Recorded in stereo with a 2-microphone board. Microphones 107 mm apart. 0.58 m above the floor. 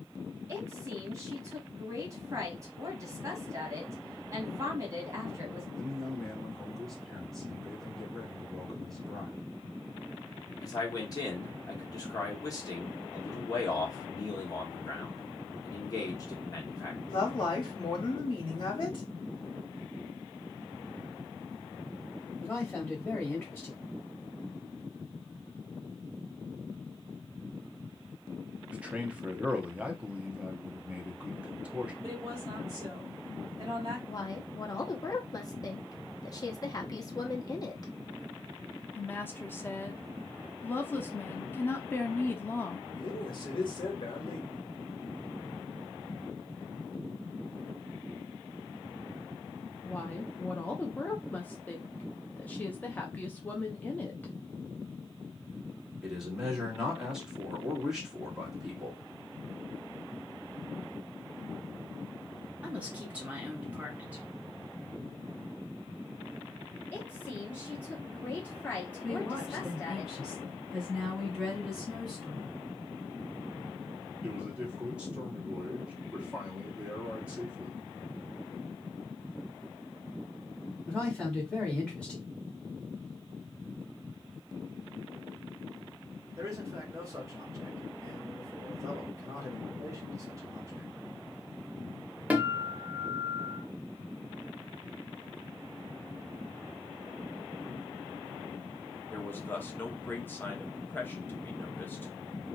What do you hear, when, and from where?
0.5 s a woman speaking: 30° right (ahead or behind), 1.1 m
5.8 s a man speaking: 5° left (ahead or behind), 1.7 m
10.6 s a man speaking: 35° left (ahead or behind), 1.3 m
17.1 s a woman speaking: 45° left (ahead or behind), 1.4 m
22.4 s a man speaking: 20° left (ahead or behind), 1.4 m
28.7 s a man speaking: 10° right (ahead or behind), 0.7 m
32.0 s a woman speaking: 35° right (ahead or behind), 1.2 m
34.1 s a woman speaking: 35° left (ahead or behind), 0.9 m
39.0 s a woman speaking: 20° left (ahead or behind), 0.6 m
42.9 s a man speaking: 50° left (ahead or behind), 1.2 m
49.9 s a woman speaking: 15° left (ahead or behind), 0.6 m
56.0 s a man speaking: 5° right (ahead or behind), 1.4 m
62.6 s a woman speaking: 15° right (ahead or behind), 1.3 m
66.9 s a woman speaking: 20° left (ahead or behind), 0.9 m
69.0 s a woman speaking: 10° right (ahead or behind), 2.5 m
74.2 s a man speaking: 10° right (ahead or behind), 1.4 m
80.9 s a man speaking: 10° left (ahead or behind), 2 m
86.4 s a man speaking: 30° right (ahead or behind), 1.4 m
92.3 s a guitar: 15° right (ahead or behind), 0.7 m
99.1 s a man speaking: 20° left (ahead or behind), 0.8 m